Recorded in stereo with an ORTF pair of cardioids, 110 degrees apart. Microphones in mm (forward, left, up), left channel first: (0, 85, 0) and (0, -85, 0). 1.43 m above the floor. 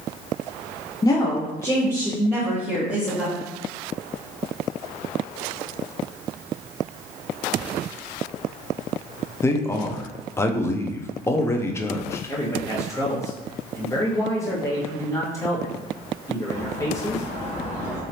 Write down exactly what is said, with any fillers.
No, James should never hear Isabella. They are, I believe, already judged. Everybody has troubles, and very wise are they who do not tell them, either in their faces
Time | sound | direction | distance
1.0 | a woman speaking | 20° left | 0.6 m
9.4 | a man speaking | 15° left | 0.6 m
12.3 | a man speaking | 20° left | 1.6 m
16.5 | a bird | 40° left | 1.5 m